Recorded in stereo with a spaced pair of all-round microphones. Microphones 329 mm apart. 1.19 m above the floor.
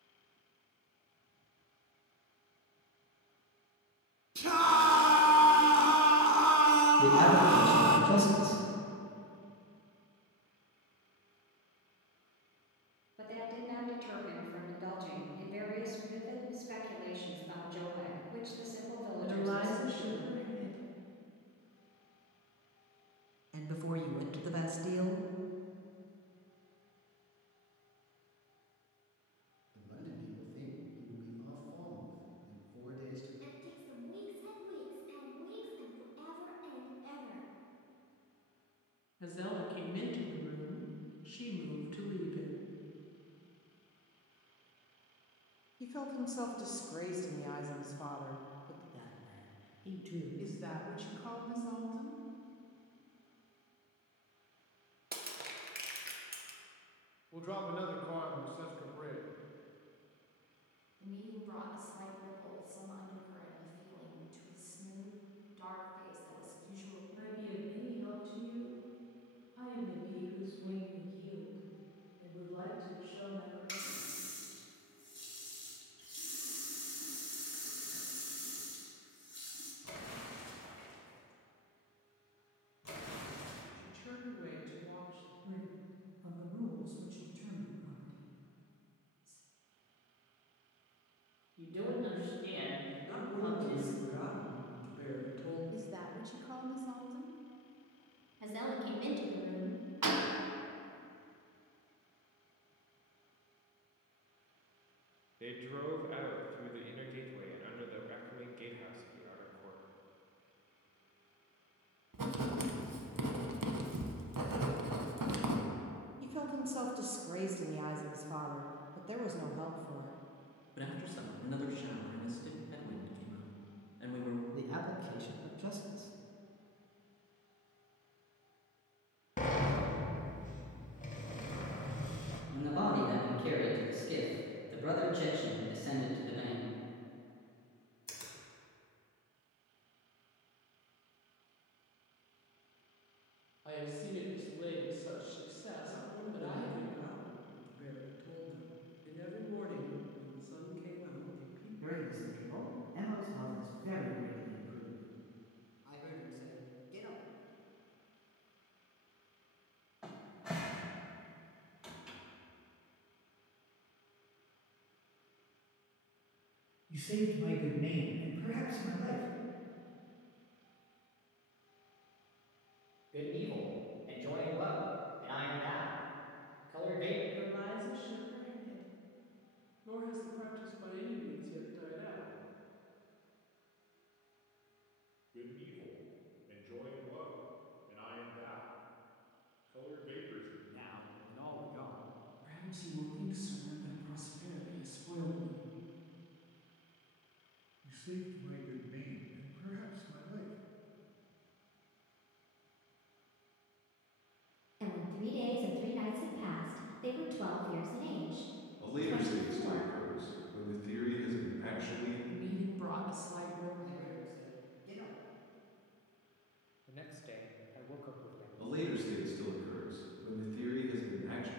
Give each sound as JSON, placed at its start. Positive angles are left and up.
{"t": 4.3, "sound": "a scream", "side_deg": -55, "distance_m": 0.6}
{"t": 7.0, "sound": "a man speaking", "side_deg": 15, "distance_m": 1.4}
{"t": 13.2, "sound": "a woman speaking", "side_deg": -30, "distance_m": 1.2}
{"t": 19.2, "sound": "a woman speaking", "side_deg": -50, "distance_m": 0.6}
{"t": 23.5, "sound": "a woman speaking", "side_deg": -55, "distance_m": 0.6}
{"t": 29.7, "sound": "a man speaking", "side_deg": -45, "distance_m": 1.3}
{"t": 33.4, "sound": "a woman speaking", "side_deg": -35, "distance_m": 0.8}
{"t": 39.2, "sound": "a woman speaking", "side_deg": 45, "distance_m": 1.0}
{"t": 45.8, "sound": "a woman speaking", "side_deg": 10, "distance_m": 0.7}
{"t": 48.9, "sound": "a man speaking", "side_deg": -20, "distance_m": 0.8}
{"t": 50.4, "sound": "a woman speaking", "side_deg": 5, "distance_m": 1.0}
{"t": 55.1, "sound": "crushing", "side_deg": -30, "distance_m": 0.6}
{"t": 57.3, "sound": "a man speaking", "side_deg": 5, "distance_m": 0.8}
{"t": 61.0, "sound": "a woman speaking", "side_deg": -65, "distance_m": 1.8}
{"t": 67.1, "sound": "a woman speaking", "side_deg": -65, "distance_m": 1.5}
{"t": 73.7, "sound": "a running tap", "side_deg": 35, "distance_m": 1.1}
{"t": 79.8, "sound": "an explosion", "side_deg": 50, "distance_m": 1.3}
{"t": 83.7, "sound": "a woman speaking", "side_deg": 35, "distance_m": 0.9}
{"t": 85.4, "sound": "a man speaking", "side_deg": -70, "distance_m": 0.8}
{"t": 91.6, "sound": "a man speaking", "side_deg": -50, "distance_m": 1.1}
{"t": 93.1, "sound": "a woman speaking", "side_deg": 55, "distance_m": 1.0}
{"t": 95.7, "sound": "a woman speaking", "side_deg": -10, "distance_m": 0.7}
{"t": 98.4, "sound": "a woman speaking", "side_deg": -75, "distance_m": 0.9}
{"t": 100.0, "sound": "a gunshot", "side_deg": -75, "distance_m": 0.5}
{"t": 105.4, "sound": "a man speaking", "side_deg": -25, "distance_m": 0.7}
{"t": 112.1, "sound": "writing", "side_deg": -80, "distance_m": 0.5}
{"t": 116.2, "sound": "a woman speaking", "side_deg": -20, "distance_m": 0.5}
{"t": 120.8, "sound": "a man speaking", "side_deg": 35, "distance_m": 0.9}
{"t": 124.5, "sound": "a man speaking", "side_deg": -55, "distance_m": 0.7}
{"t": 129.4, "sound": "a sliding door", "side_deg": 25, "distance_m": 0.5}
{"t": 132.5, "sound": "a man speaking", "side_deg": -35, "distance_m": 1.6}
{"t": 138.1, "sound": "a finger snap", "side_deg": 80, "distance_m": 1.1}
{"t": 143.7, "sound": "a woman speaking", "side_deg": 15, "distance_m": 1.3}
{"t": 145.9, "sound": "a woman speaking", "side_deg": 35, "distance_m": 1.0}
{"t": 151.8, "sound": "a man speaking", "side_deg": -75, "distance_m": 0.8}
{"t": 155.8, "sound": "a man speaking", "side_deg": 60, "distance_m": 0.9}
{"t": 160.0, "sound": "a cupboard door", "side_deg": 0, "distance_m": 0.7}
{"t": 166.9, "sound": "a man speaking", "side_deg": 20, "distance_m": 1.9}
{"t": 173.1, "sound": "a man speaking", "side_deg": -25, "distance_m": 1.4}
{"t": 177.3, "sound": "a woman speaking", "side_deg": 0, "distance_m": 1.0}
{"t": 179.8, "sound": "a woman speaking", "side_deg": -15, "distance_m": 1.3}
{"t": 185.3, "sound": "a man speaking", "side_deg": -20, "distance_m": 1.0}
{"t": 190.6, "sound": "a man speaking", "side_deg": 60, "distance_m": 0.7}
{"t": 192.4, "sound": "a woman speaking", "side_deg": -25, "distance_m": 2.0}
{"t": 197.8, "sound": "a man speaking", "side_deg": -40, "distance_m": 0.6}
{"t": 204.8, "sound": "a woman speaking", "side_deg": -25, "distance_m": 0.8}
{"t": 208.8, "sound": "a man speaking", "side_deg": 30, "distance_m": 1.2}
{"t": 212.3, "sound": "a woman speaking", "side_deg": -50, "distance_m": 0.9}
{"t": 213.8, "sound": "a man speaking", "side_deg": -70, "distance_m": 0.8}
{"t": 216.9, "sound": "a man speaking", "side_deg": 20, "distance_m": 0.7}
{"t": 218.6, "sound": "a man speaking", "side_deg": -45, "distance_m": 1.3}